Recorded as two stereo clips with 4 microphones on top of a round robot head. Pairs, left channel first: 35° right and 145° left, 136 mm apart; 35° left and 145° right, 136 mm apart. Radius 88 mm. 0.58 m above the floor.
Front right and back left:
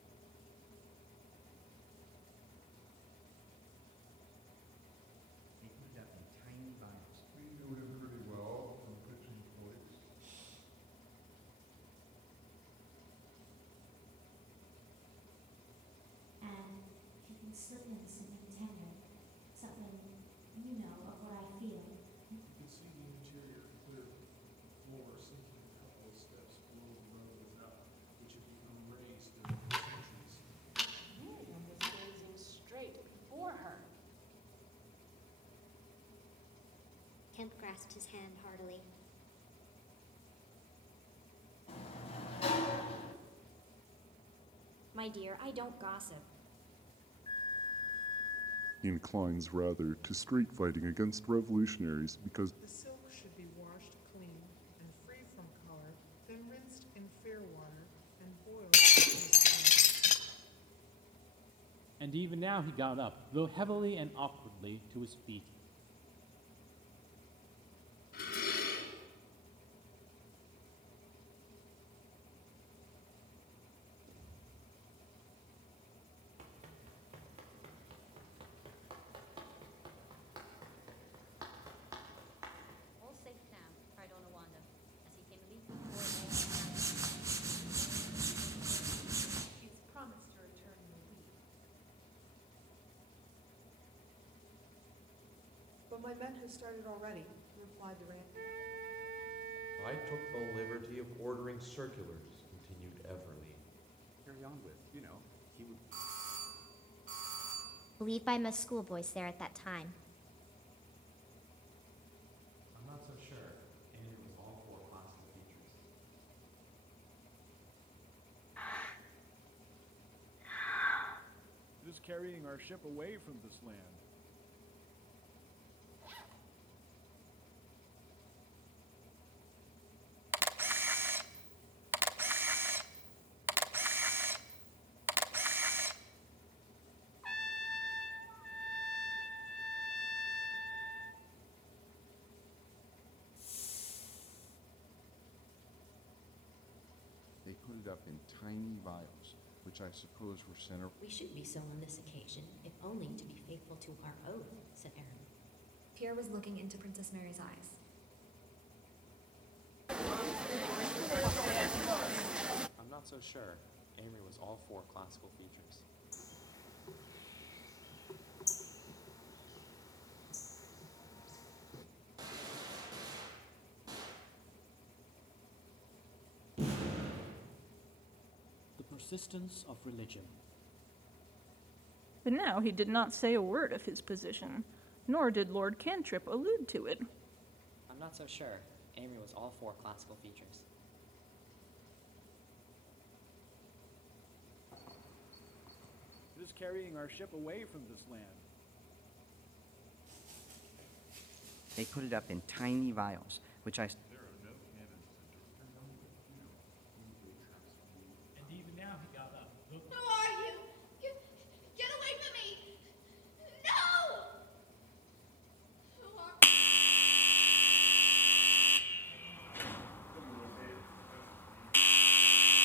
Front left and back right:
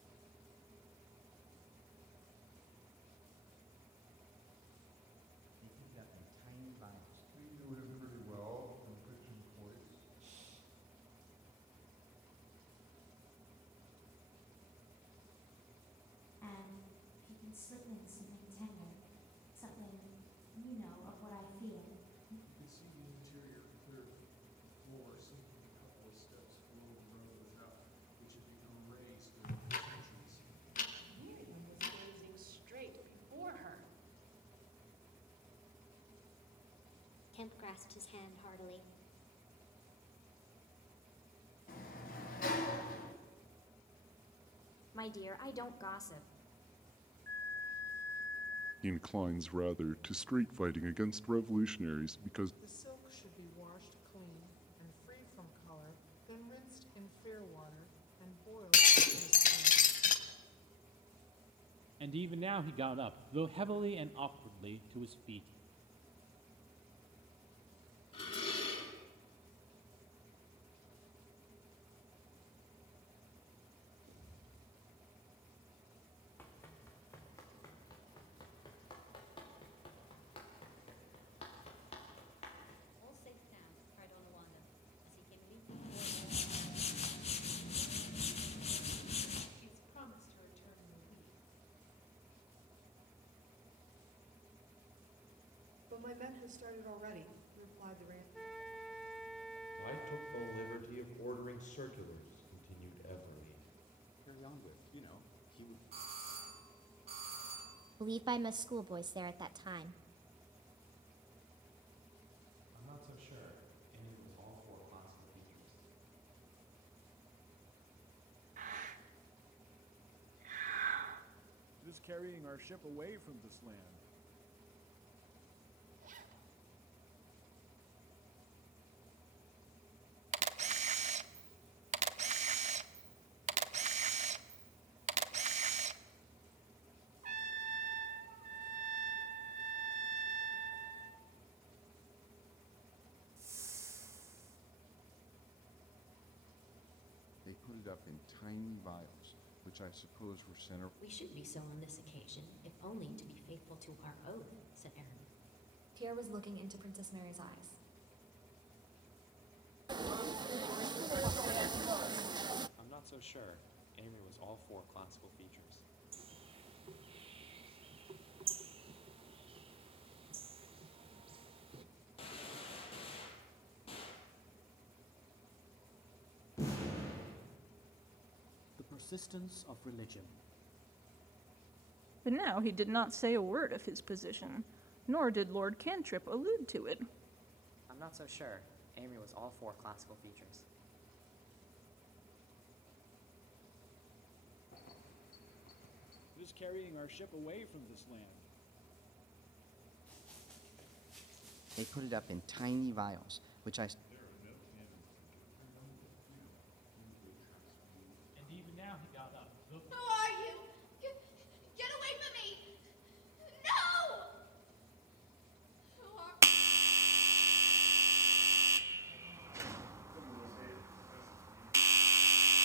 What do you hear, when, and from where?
5.6 s a man speaking: 160° left, 4 m; by 7.2 s 135° left, 3 m
7.3 s a man speaking: 145° left, 4.5 m
10.2 s breathing: 175° left, 5 m
16.4 s a woman speaking: 105° left, 5.5 m
22.5 s a man speaking: 100° left, 9 m
29.4 s ticking: 60° left, 3.5 m
31.0 s a woman speaking: 150° right, 3.5 m
37.3 s a woman speaking: 10° right, 2.5 m
41.7 s a sliding door: 15° left, 4 m
44.9 s a woman speaking: 95° left, 2 m
47.3 s a flute: 25° right, 1.3 m
48.8 s a man speaking: 135° left, 0.6 m
52.6 s a woman speaking: 25° right, 2.5 m
58.7 s breaking glass: straight ahead, 1.8 m
62.0 s a man speaking: 170° right, 0.9 m
68.1 s dishes clattering: 20° right, 5 m
74.1 s a pop: 175° left, 9.5 m
76.4 s running footsteps: 110° left, 4 m; by 82.8 s 75° left, 6.5 m
83.0 s a woman speaking: 65° left, 3.5 m
85.7 s a whoosh: 75° left, 2.5 m
89.6 s a woman speaking: 70° left, 4 m
95.9 s a woman speaking: 170° right, 3 m
98.3 s a flute: 120° left, 0.6 m
99.8 s a man speaking: 55° left, 3 m
104.3 s a man speaking: 80° left, 2 m
105.9 s a doorbell: 170° left, 9.5 m
108.0 s a woman speaking: 115° right, 0.8 m
112.7 s a man speaking: 165° left, 6 m
118.6 s breathing: 115° right, 1.7 m
121.8 s a man speaking: 160° right, 0.9 m
126.0 s a zipper: 140° right, 2.5 m
130.3 s a camera shutter: 140° right, 1.4 m
137.2 s a trumpet: 120° right, 1.9 m
143.4 s a whoosh: 75° right, 1.7 m
147.4 s a man speaking: 5° right, 0.8 m
151.0 s a woman speaking: straight ahead, 3 m
156.0 s a woman speaking: 155° left, 3 m
159.9 s frying: 135° right, 0.7 m
162.8 s a man speaking: 15° left, 1.5 m
166.1 s a bird: 100° right, 1.1 m
172.2 s a gunshot: 85° left, 3.5 m
176.6 s an explosion: 100° left, 9 m
178.8 s a man speaking: 15° right, 1.2 m
182.2 s a woman speaking: 170° right, 0.6 m
187.9 s a man speaking: 150° left, 1.7 m
194.7 s keys jangling: 45° left, 5.5 m
196.4 s a man speaking: 40° left, 1.0 m
200.1 s running footsteps: 110° left, 7.5 m; by 202.8 s 135° left, 9 m
201.8 s a man speaking: 150° right, 0.7 m
204.0 s a man speaking: 60° left, 3.5 m
205.6 s a man speaking: 85° left, 8.5 m
208.3 s a man speaking: 10° right, 4 m
209.9 s a shout: 5° left, 3.5 m
216.4 s a bell: 95° right, 0.9 m